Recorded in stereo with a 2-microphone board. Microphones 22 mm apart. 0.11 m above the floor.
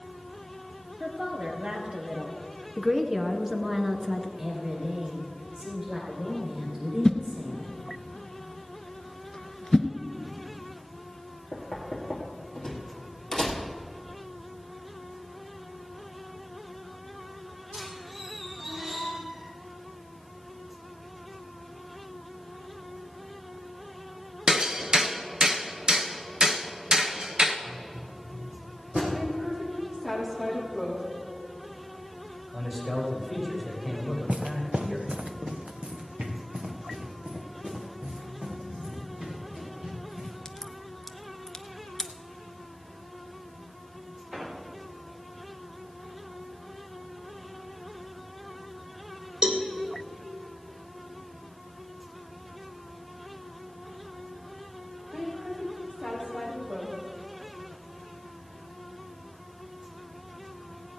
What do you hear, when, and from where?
1.0 s a woman speaking: 45° right (ahead or behind), 2.5 m
2.8 s a woman speaking: 10° right (ahead or behind), 1.1 m
4.4 s a woman speaking: 35° right (ahead or behind), 2.5 m
7.0 s a whoosh: 30° left (ahead or behind), 0.8 m
11.5 s knocking: 30° left (ahead or behind), 2 m
17.7 s a squeak: 15° right (ahead or behind), 1.3 m
24.5 s hammering: 35° right (ahead or behind), 0.9 m
27.7 s a pop: 70° right (ahead or behind), 3.5 m
29.1 s a woman speaking: 20° right (ahead or behind), 5 m
32.5 s a man speaking: 5° left (ahead or behind), 4 m
34.3 s footsteps: 70° right (ahead or behind), 0.6 m
40.5 s a crack: 25° left (ahead or behind), 0.9 m
44.3 s an explosion: 45° right (ahead or behind), 2 m
49.4 s a cowbell: 50° right (ahead or behind), 2.5 m
55.1 s a woman speaking: 60° right (ahead or behind), 5 m